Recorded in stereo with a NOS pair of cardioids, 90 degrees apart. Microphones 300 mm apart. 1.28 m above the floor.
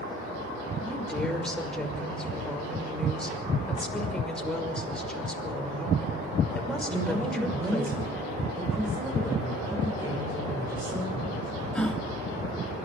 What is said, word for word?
You dare subject God's report in the news and speaking as well as his just will. It must have been a true place.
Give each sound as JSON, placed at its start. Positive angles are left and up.
{"t": 0.8, "sound": "a woman speaking", "azimuth_deg": 5, "distance_m": 5.5}
{"t": 6.9, "sound": "a woman speaking", "azimuth_deg": -10, "distance_m": 7.5}
{"t": 11.8, "sound": "a gasp", "azimuth_deg": 5, "distance_m": 3.0}